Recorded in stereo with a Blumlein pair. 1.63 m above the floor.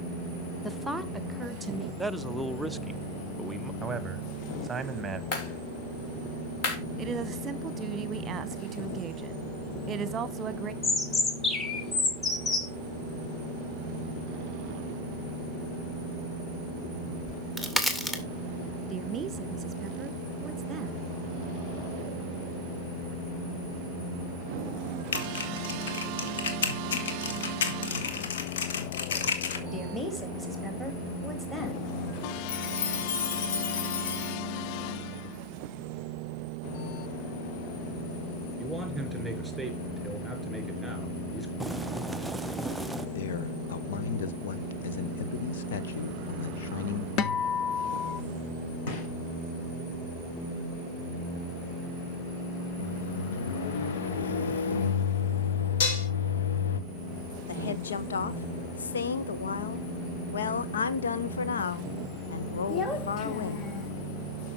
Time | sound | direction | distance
0.6 | a woman speaking | 5° left | 0.9 m
2.0 | a man speaking | 5° right | 0.6 m
3.8 | a man speaking | 15° right | 1.7 m
5.3 | a clap | 45° left | 4 m
7.0 | a woman speaking | 25° right | 1.3 m
10.8 | a bird | 15° left | 2.0 m
17.2 | a crack | 10° left | 2 m
18.9 | a woman speaking | 25° right | 1.6 m
25.1 | typing on a keyboard | 60° left | 1.9 m
29.7 | a woman speaking | 5° left | 4 m
32.5 | a chime | 60° left | 2.5 m
38.6 | a man speaking | 5° right | 4.5 m
41.6 | boiling | 5° right | 0.6 m
43.1 | a man speaking | 55° left | 1.1 m
47.2 | a guitar | 35° left | 1.1 m
48.9 | a gunshot | 55° left | 6.5 m
52.8 | a microwave | 65° left | 1.3 m
55.8 | dishes clattering | 60° left | 4 m
57.5 | a woman speaking | 70° left | 1.3 m
62.7 | a child speaking | 30° left | 1.4 m